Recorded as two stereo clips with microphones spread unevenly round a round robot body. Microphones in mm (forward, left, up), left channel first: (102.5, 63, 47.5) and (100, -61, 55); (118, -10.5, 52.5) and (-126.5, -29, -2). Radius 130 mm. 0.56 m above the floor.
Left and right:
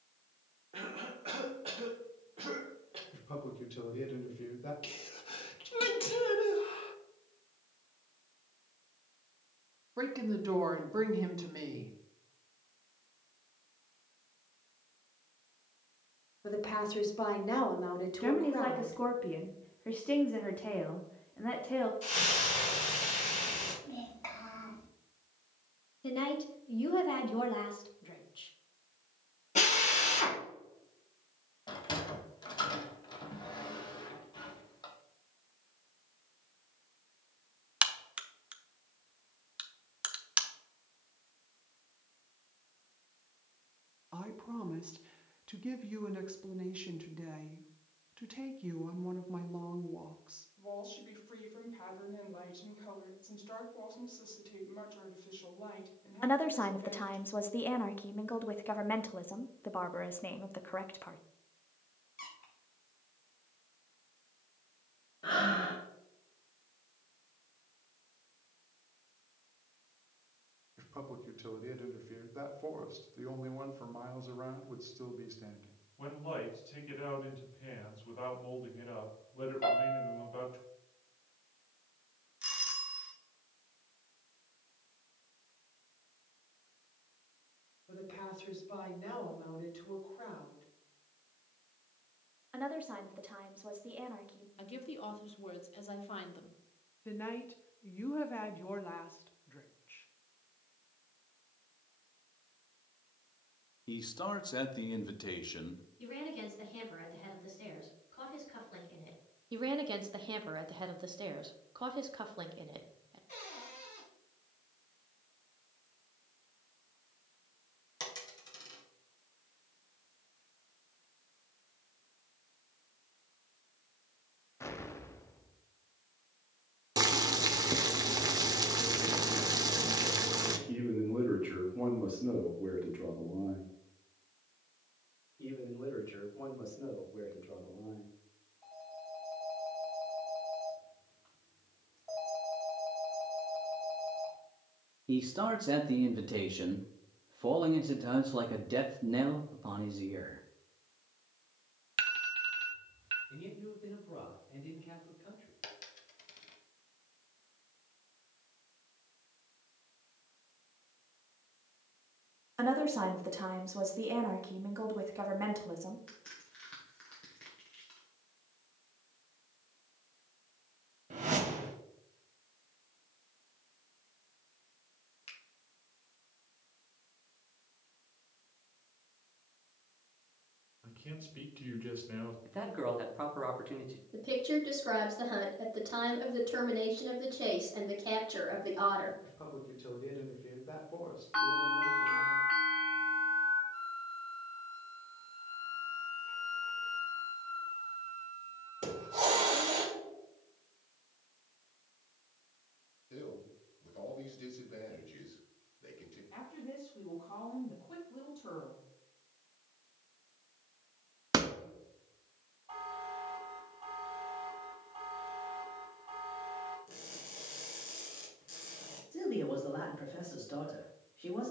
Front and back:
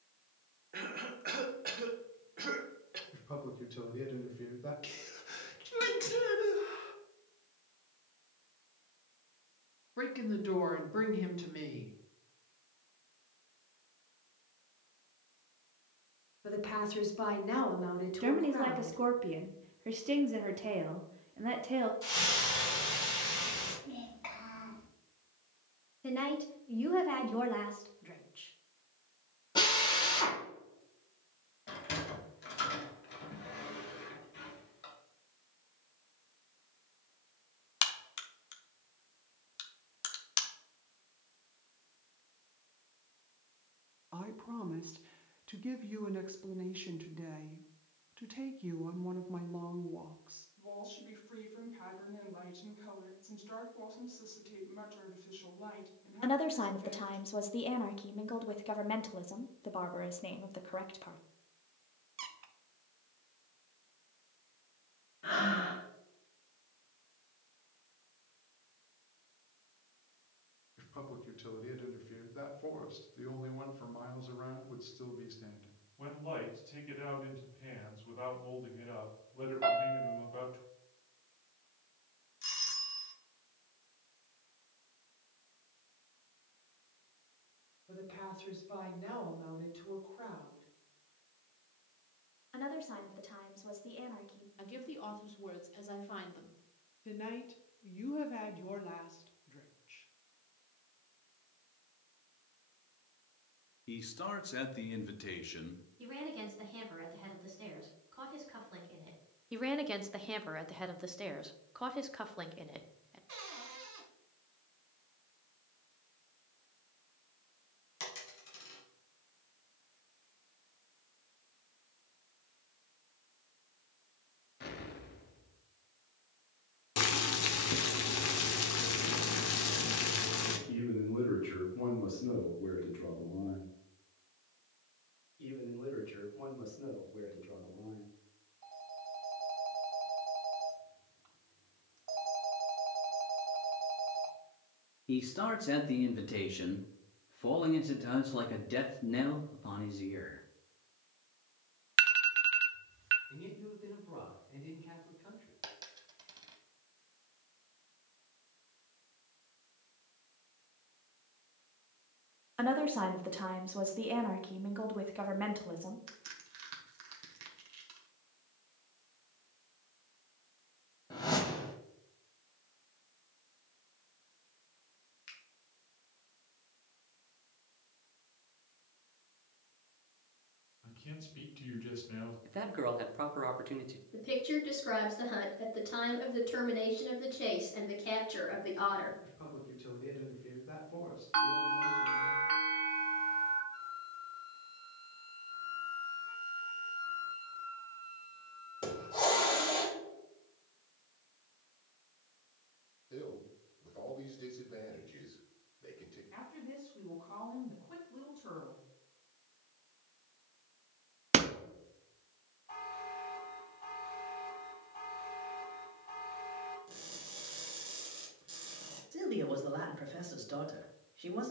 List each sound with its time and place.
0.7 s a cough: 135° right, 1.4 m
3.1 s a man speaking: 85° left, 3 m
4.8 s a sneeze: 55° left, 1.5 m
10.0 s a woman speaking: 35° right, 1.5 m
16.4 s a woman speaking: 35° left, 1.9 m
18.2 s a woman speaking: 160° left, 0.7 m
22.0 s a splash: 85° left, 4 m
23.8 s a child speaking: 30° left, 3.5 m
26.0 s a woman speaking: 100° left, 1.4 m
29.6 s a drill: 80° left, 1.6 m
31.7 s a sliding door: 50° left, 1.4 m
37.8 s a crack: 10° right, 1.1 m
44.1 s a woman speaking: 160° right, 0.8 m
50.6 s a woman speaking: 40° left, 3.5 m
56.2 s a woman speaking: 65° left, 0.7 m
62.2 s a squeak: 140° left, 0.7 m
65.2 s breathing: 35° left, 2.5 m
70.8 s a man speaking: 30° right, 1.6 m
76.0 s a man speaking: 70° left, 4 m
79.6 s a piano: 110° left, 2.5 m
82.4 s a doorbell: 10° right, 1.9 m
87.9 s a woman speaking: 75° left, 3 m
92.5 s a woman speaking: 15° right, 1.6 m
94.6 s a woman speaking: 70° left, 1.2 m
97.0 s a woman speaking: 55° left, 0.8 m
103.9 s a man speaking: 50° left, 0.9 m
106.0 s a woman speaking: 110° left, 3.5 m
109.5 s a woman speaking: 110° right, 0.7 m
113.3 s a cupboard door: 140° left, 2 m
118.0 s a dropped coin: 30° left, 2.5 m
124.6 s an explosion: 45° left, 0.7 m
127.0 s boiling: 30° right, 1.0 m
130.7 s a man speaking: 10° right, 1.8 m
135.4 s a man speaking: 30° left, 4 m
138.6 s a phone ringing: straight behind, 1.9 m
145.1 s a man speaking: 45° right, 0.8 m
152.0 s an alarm: 145° right, 0.8 m
153.3 s a man speaking: 95° left, 4 m
155.6 s a dropped coin: 105° left, 0.6 m
162.6 s a woman speaking: 130° right, 1.3 m
166.1 s a crack: 170° left, 1.4 m
171.1 s a whoosh: 70° right, 1.2 m
175.3 s a finger snap: 55° left, 1.8 m
180.8 s a man speaking: 15° right, 3 m
182.4 s a man speaking: 170° right, 1.0 m
184.1 s a woman speaking: 40° right, 1.9 m
189.2 s a man speaking: 35° left, 1.9 m
191.3 s a bell: straight behind, 2.5 m
193.7 s a flute: 20° left, 3 m
198.8 s a hiss: 75° right, 2.5 m
203.1 s a man speaking: 85° left, 2.5 m
206.3 s a woman speaking: 55° left, 1.9 m
211.3 s a door slam: 145° right, 0.6 m
212.7 s a buzzer: 55° right, 3.5 m
216.9 s crushing: 110° left, 1.8 m
219.1 s a man speaking: 160° left, 1.9 m